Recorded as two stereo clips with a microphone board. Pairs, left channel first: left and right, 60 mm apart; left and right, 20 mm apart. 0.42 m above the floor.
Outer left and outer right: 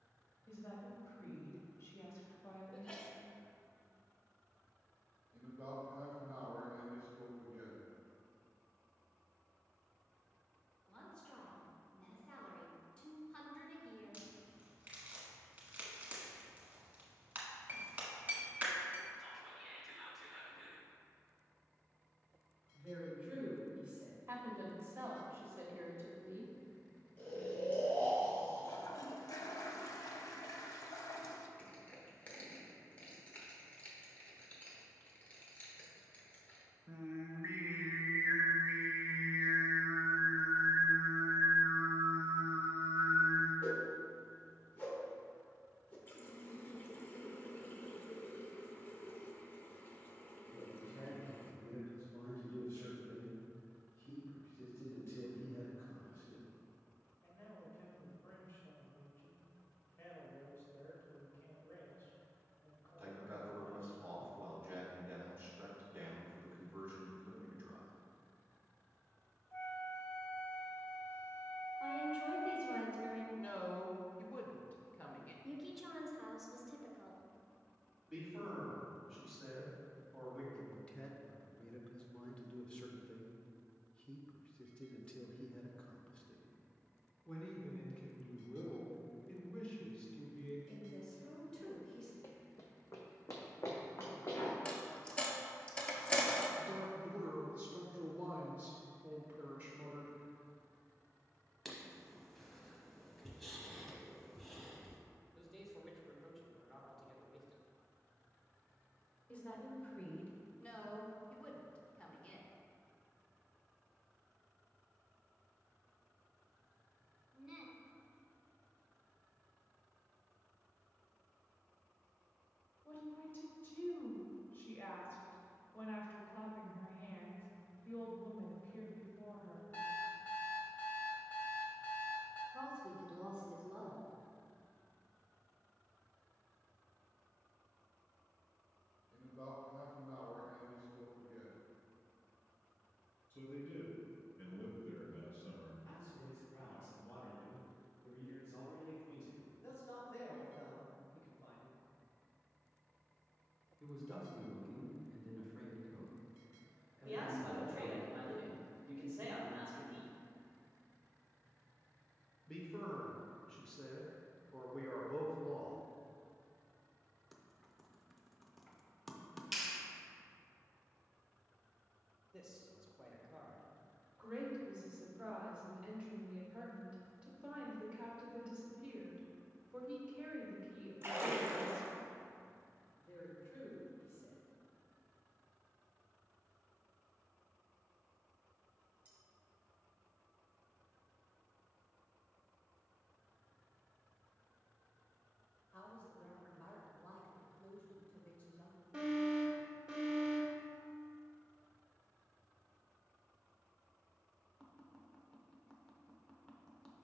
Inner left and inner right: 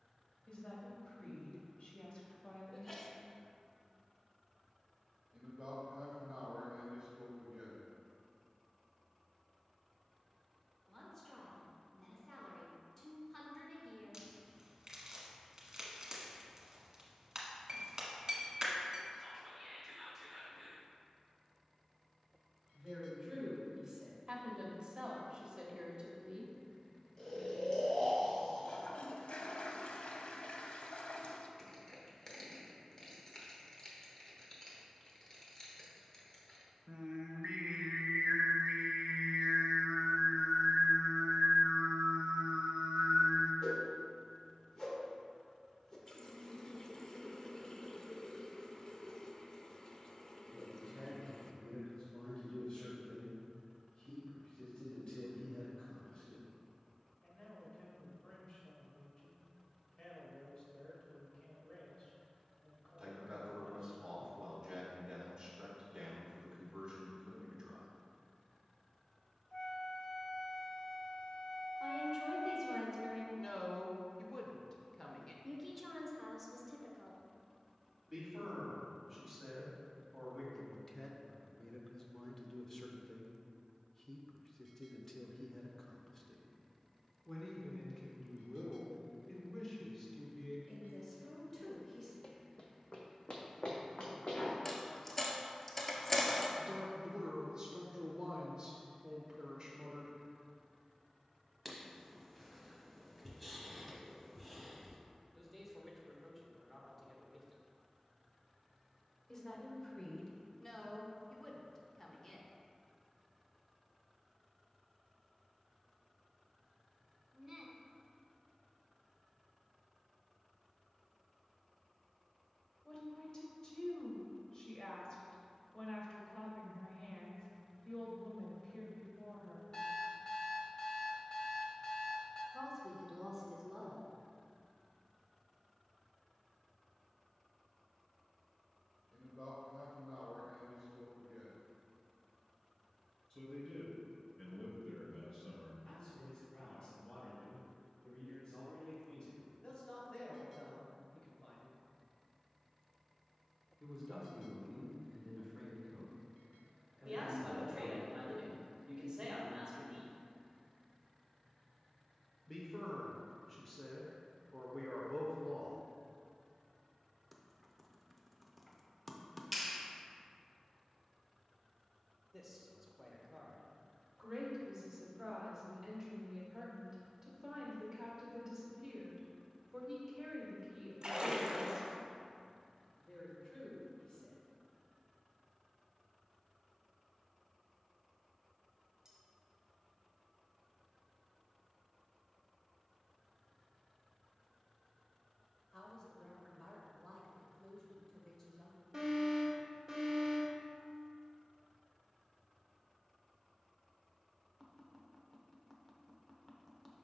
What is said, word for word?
Is that a creed? She asked quietly. In about half an hour, Andy spoke again. One strike, and then a salary, two hundred a year. Very true, he said. Happened of itself, she said irritably. What was happening? Rick was going to do a certain thing. He persisted until he had accomplished it. And now we come to the Brimstone region. Cattle graze there till we can't rest. I got the request off while Jack and Dal strapped down for the conversion to the Mega Drive. I enjoyed these rides, Rick. No, you wouldn't, coming in. Yuki-chan's house was typical. Be firm, she said, or weary. When Cat or Rick was going to do a certain thing, he persisted until he had accomplished it. When even it can do little, it wishes to be able... In this room, too, he's... That blur of the structural lines, Old Parrish muttered. Those days for which we're approaching are not altogether wasted. Is that your creed? No, you wouldn't, coming in. Nah. What am I to do? She asked, when after clapping her hands, the old woman appeared before her. Crosby had lost his love. In about half an hour, Andy spoke again. So they did, and lived there that summer. As to Rick's prowess in Waterloo, the reader is already acquainted. They'll stop there, though, he confided. It was dusty looking and in a framed room. We asked about a trade I did in my living. You can say I'm the master thief. Be firm, she said, or we are both law. This was quite a card. Great was the surprise on entering the apartment to find the captive had disappeared, for he carried the key of the door also. Very true, he said. How was the Reverend Barrett like at the closed door to Rick's reside?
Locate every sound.
0.5 s a woman speaking: 55° left (ahead or behind), 1.6 m
2.7 s a sneeze: 15° left (ahead or behind), 0.9 m
5.3 s a man speaking: 20° right (ahead or behind), 1.4 m
10.9 s a woman speaking: 15° left (ahead or behind), 1.4 m
14.1 s a crack: 25° right (ahead or behind), 1.1 m
17.7 s a clink: 30° right (ahead or behind), 1.3 m
19.2 s whispering: centre (ahead or behind), 0.8 m
22.7 s a woman speaking: 20° right (ahead or behind), 1.7 m
24.3 s a woman speaking: 45° right (ahead or behind), 1.2 m
27.2 s snoring: 35° left (ahead or behind), 2 m
28.6 s a toilet flushing: 85° left, 0.5 m
31.6 s crushing: 30° left (ahead or behind), 1.1 m
36.9 s singing: 45° right (ahead or behind), 0.6 m
43.6 s a whoosh: 30° left (ahead or behind), 1.1 m
46.1 s a running tap: 35° left (ahead or behind), 0.5 m
50.5 s a man speaking: 50° left (ahead or behind), 1.5 m
57.2 s a man speaking: 45° left (ahead or behind), 1.6 m
63.0 s a man speaking: 35° right (ahead or behind), 1.3 m
69.5 s a flute: 35° left (ahead or behind), 0.6 m
71.8 s a woman speaking: 25° right (ahead or behind), 1.0 m
73.4 s a woman speaking: 30° left (ahead or behind), 0.9 m
75.4 s a woman speaking: 5° right (ahead or behind), 0.9 m
78.1 s a man speaking: centre (ahead or behind), 2 m
80.5 s a man speaking: 20° left (ahead or behind), 0.8 m
87.2 s a man speaking: 20° left (ahead or behind), 1.1 m
90.7 s a woman speaking: 10° left (ahead or behind), 1.9 m
92.2 s running footsteps: 50° left (ahead or behind), 0.7 m; by 94.5 s 65° left (ahead or behind), 1.9 m
94.7 s a dropped coin: 20° left (ahead or behind), 0.8 m
96.6 s a woman speaking: 30° right (ahead or behind), 0.8 m
101.7 s writing: 5° left (ahead or behind), 1.2 m
105.3 s a man speaking: centre (ahead or behind), 1.1 m
109.3 s a woman speaking: 25° left (ahead or behind), 1.1 m
110.6 s a woman speaking: 20° left (ahead or behind), 0.9 m
117.3 s a woman speaking: 10° right (ahead or behind), 0.9 m
122.8 s a woman speaking: 35° left (ahead or behind), 1.4 m
129.7 s an alarm clock: 35° left (ahead or behind), 0.8 m
132.5 s a woman speaking: 20° right (ahead or behind), 1.0 m
139.1 s a man speaking: 10° left (ahead or behind), 1.3 m
143.3 s a man speaking: 35° left (ahead or behind), 2 m
145.8 s a man speaking: 60° left (ahead or behind), 1.8 m
149.6 s a man speaking: 50° left (ahead or behind), 2 m
153.8 s a man speaking: centre (ahead or behind), 1.5 m
157.1 s a man speaking: 25° right (ahead or behind), 1.2 m
162.5 s a man speaking: 15° left (ahead or behind), 0.8 m
167.3 s typing on a keyboard: centre (ahead or behind), 0.5 m
169.5 s a clap: 5° right (ahead or behind), 0.8 m
172.3 s a man speaking: 10° right (ahead or behind), 1.0 m
174.2 s a woman speaking: 20° right (ahead or behind), 1.5 m
181.0 s a splash: 45° right (ahead or behind), 1.5 m
183.0 s a woman speaking: 45° left (ahead or behind), 1.6 m
189.1 s cutlery clinking: 25° right (ahead or behind), 1.4 m
195.7 s a woman speaking: 25° left (ahead or behind), 1.4 m
198.9 s an alarm: 15° right (ahead or behind), 1.6 m
204.6 s tapping: 15° left (ahead or behind), 0.7 m